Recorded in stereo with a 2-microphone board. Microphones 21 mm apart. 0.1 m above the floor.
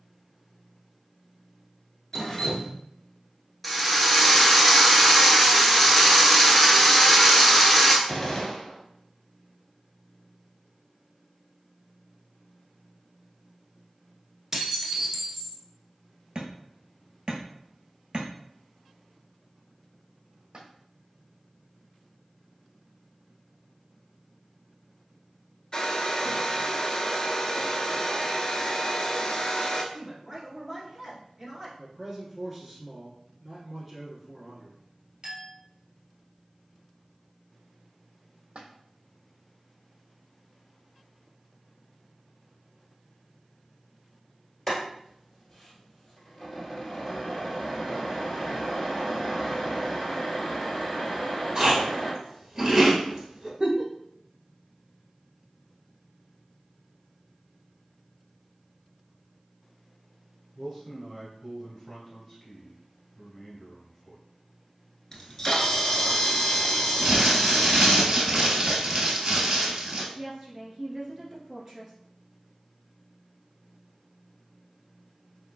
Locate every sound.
2.1 s dripping: 25° left (ahead or behind), 0.8 m
3.6 s a drill: 5° left (ahead or behind), 0.8 m
8.1 s a gunshot: 30° left (ahead or behind), 1.2 m
14.5 s dishes clattering: 20° right (ahead or behind), 0.8 m
16.4 s hammering: 45° right (ahead or behind), 0.9 m
20.5 s a splash: 50° right (ahead or behind), 0.7 m
25.7 s a hair dryer: 35° left (ahead or behind), 0.5 m
29.9 s a man speaking: 20° right (ahead or behind), 1.2 m
31.8 s a man speaking: 5° left (ahead or behind), 1.1 m
35.2 s a clink: 45° right (ahead or behind), 1.5 m
38.5 s a splash: 75° right (ahead or behind), 0.7 m
44.7 s boiling: 15° left (ahead or behind), 1.8 m
51.5 s chewing: 25° right (ahead or behind), 1.5 m
53.6 s a giggle: 25° right (ahead or behind), 0.8 m
60.5 s a man speaking: 20° left (ahead or behind), 1.4 m
65.1 s a camera shutter: 25° left (ahead or behind), 0.8 m
67.0 s crumpling: 40° right (ahead or behind), 1.1 m
70.2 s a woman speaking: 25° right (ahead or behind), 1.3 m